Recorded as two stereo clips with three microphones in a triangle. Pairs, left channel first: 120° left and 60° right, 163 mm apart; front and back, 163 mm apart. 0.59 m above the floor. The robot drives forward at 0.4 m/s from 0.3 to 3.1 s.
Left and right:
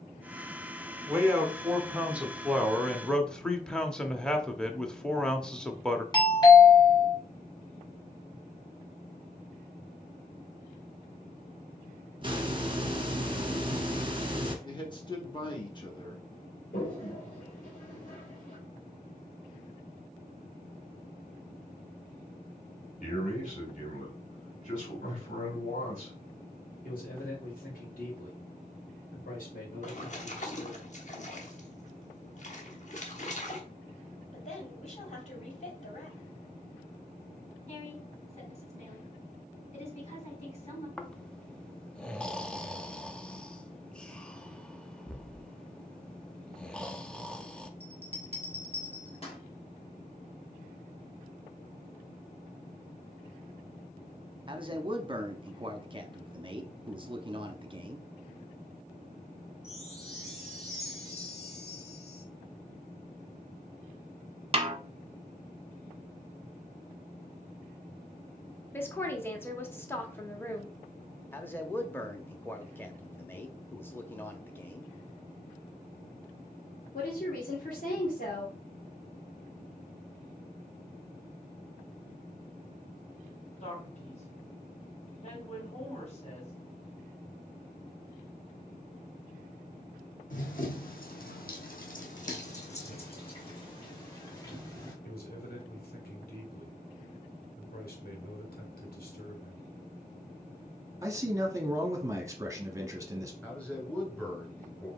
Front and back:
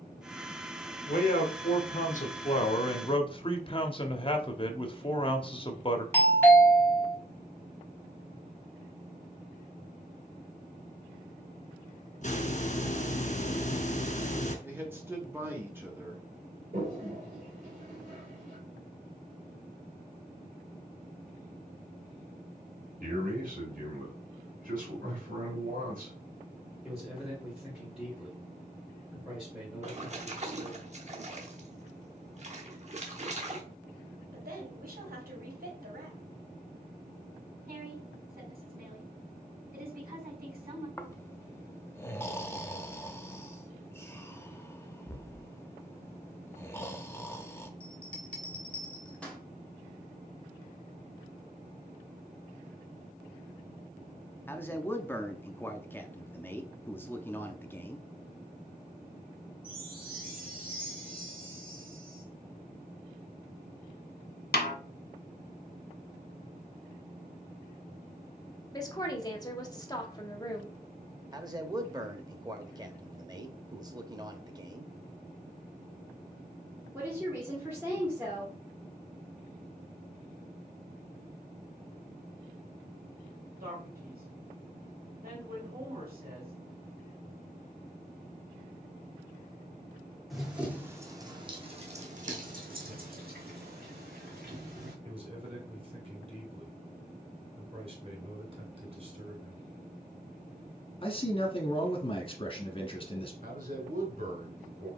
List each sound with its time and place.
1.1 s a man speaking: 15° left, 1.4 m; by 6.0 s 35° left, 0.7 m
6.1 s a doorbell: 70° left, 1.6 m
12.2 s a hiss: 10° right, 0.8 m
14.7 s a man speaking: 120° left, 1.2 m
16.7 s a toilet flushing: 155° left, 2.5 m
23.0 s a man speaking: 160° left, 2.5 m
26.8 s a man speaking: 95° left, 1.8 m
29.8 s a splash: 150° left, 0.9 m
34.3 s a woman speaking: 165° left, 3 m
37.7 s a woman speaking: 165° left, 3 m
41.0 s snoring: 45° left, 0.5 m
47.8 s a bell: 80° left, 1.2 m
54.5 s a man speaking: 65° right, 0.7 m
59.6 s a chime: 165° left, 1.3 m
64.5 s a snare drum: 5° right, 0.7 m
68.7 s a woman speaking: 50° left, 0.9 m
71.3 s a man speaking: straight behind, 0.7 m
76.9 s a woman speaking: 105° left, 1.5 m
83.6 s a man speaking: 165° left, 3 m
90.3 s running footsteps: 90° left, 1.4 m; by 94.9 s 170° right, 2.5 m
95.0 s a man speaking: 130° left, 1.9 m
101.0 s a man speaking: 5° right, 1.0 m
103.4 s a man speaking: 160° right, 2.5 m